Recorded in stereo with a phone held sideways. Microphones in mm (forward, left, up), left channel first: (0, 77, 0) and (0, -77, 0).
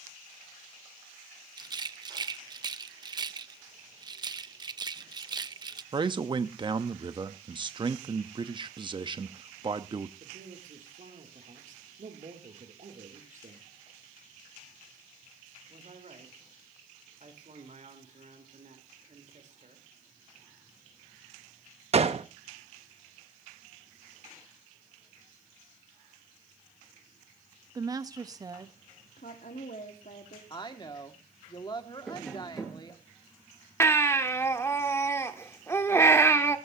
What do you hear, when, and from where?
1.6 s a rattle: 30° right (ahead or behind), 0.6 m
5.9 s a man speaking: 35° right (ahead or behind), 0.9 m
10.2 s a man speaking: 60° right (ahead or behind), 2.5 m
15.7 s a man speaking: 55° right (ahead or behind), 3.5 m
21.9 s a gunshot: 45° right (ahead or behind), 1.0 m
27.8 s a woman speaking: 25° right (ahead or behind), 1.0 m
29.2 s a woman speaking: 70° left (ahead or behind), 1.6 m
30.5 s a woman speaking: 30° left (ahead or behind), 1.9 m
32.1 s tapping: 5° right (ahead or behind), 4 m
33.8 s a baby crying: 15° left (ahead or behind), 1.2 m